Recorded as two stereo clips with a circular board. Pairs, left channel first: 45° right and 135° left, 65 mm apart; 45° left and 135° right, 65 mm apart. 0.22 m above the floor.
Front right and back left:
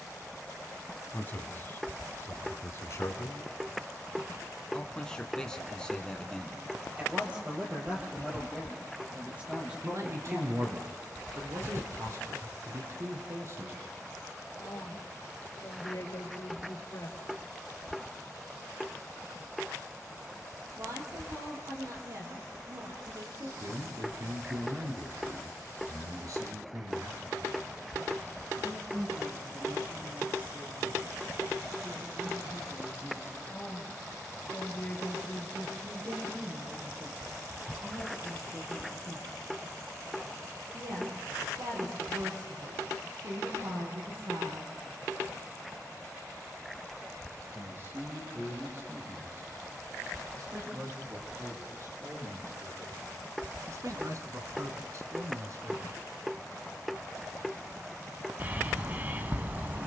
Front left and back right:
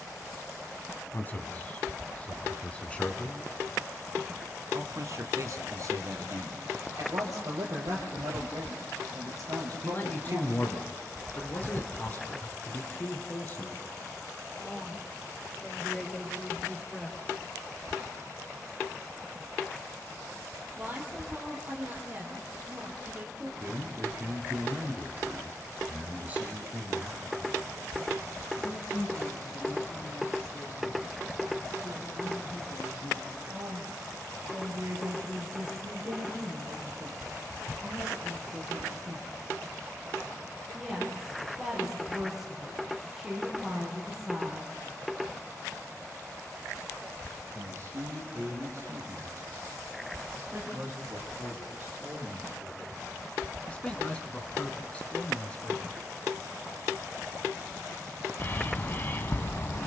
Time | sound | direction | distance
1.1 | a man speaking | straight ahead | 1.7 m
4.7 | a man speaking | 120° right | 2.5 m
7.0 | a man speaking | 155° right | 6 m
9.8 | a man speaking | 100° left | 3.5 m
14.6 | a woman speaking | 35° right | 4 m
20.8 | a woman speaking | 165° left | 5 m
23.6 | a man speaking | 160° left | 4 m
28.6 | a woman speaking | 85° left | 7 m
33.5 | a woman speaking | 110° right | 4 m
35.8 | a woman speaking | straight behind | 5.5 m
40.7 | a woman speaking | 140° left | 6 m
47.5 | a man speaking | straight behind | 8 m
50.3 | a man speaking | 170° left | 9 m
53.7 | a man speaking | 110° left | 1.8 m
58.4 | a bird | 85° left | 1.0 m